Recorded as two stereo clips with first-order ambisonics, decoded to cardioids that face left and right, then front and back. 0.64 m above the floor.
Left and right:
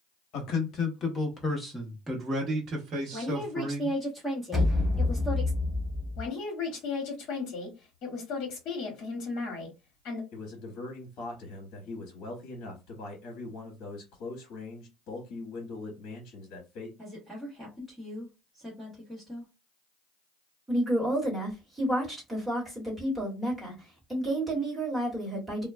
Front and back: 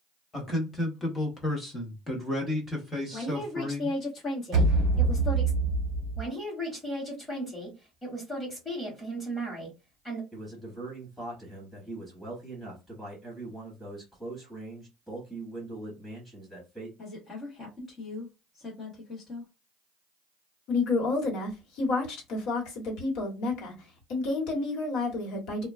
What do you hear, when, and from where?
0.3 s a man speaking: 65° left, 1.1 m; by 4.0 s 90° right, 1.3 m
3.1 s a man speaking: 15° left, 1.0 m
4.5 s an explosion: straight behind, 1.2 m
6.2 s a man speaking: 70° left, 1.1 m
10.3 s a man speaking: 85° left, 1.0 m
17.0 s a woman speaking: 5° left, 1.0 m
20.7 s a woman speaking: 5° right, 1.3 m